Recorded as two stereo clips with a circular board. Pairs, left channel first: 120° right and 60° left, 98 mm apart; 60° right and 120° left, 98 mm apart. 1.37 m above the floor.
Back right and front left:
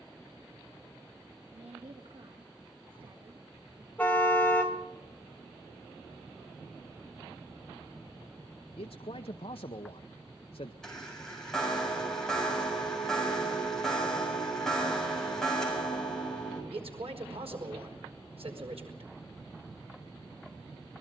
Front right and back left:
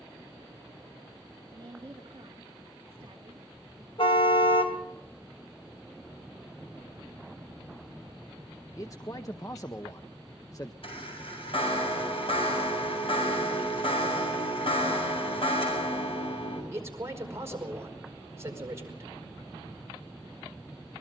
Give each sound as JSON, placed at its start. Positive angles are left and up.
{"t": 1.5, "sound": "a woman speaking", "azimuth_deg": 65, "distance_m": 3.5}
{"t": 4.0, "sound": "a car horn", "azimuth_deg": -45, "distance_m": 2.5}
{"t": 8.8, "sound": "a man speaking", "azimuth_deg": -115, "distance_m": 0.8}
{"t": 10.8, "sound": "a chime", "azimuth_deg": -35, "distance_m": 7.5}
{"t": 16.7, "sound": "a man speaking", "azimuth_deg": 60, "distance_m": 5.0}